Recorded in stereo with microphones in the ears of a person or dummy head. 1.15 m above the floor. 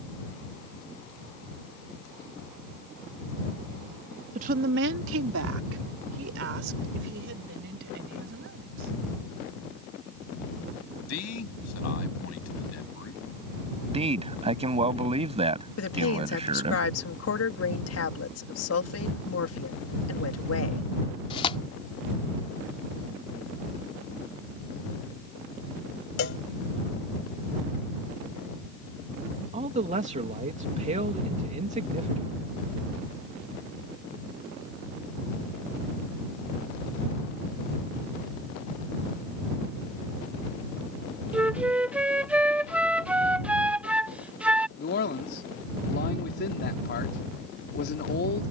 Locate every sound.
4.3 s a woman speaking: 40° right (ahead or behind); by 8.9 s 60° right (ahead or behind)
11.1 s a man speaking: 80° left
13.9 s a man speaking: 35° right (ahead or behind)
15.8 s a woman speaking: 70° left (ahead or behind)
21.3 s tearing paper: 30° left (ahead or behind)
26.2 s a cowbell: 60° left (ahead or behind)
29.5 s a man speaking: 35° right (ahead or behind)
41.3 s a flute: 5° right (ahead or behind)
44.8 s a man speaking: 60° left (ahead or behind)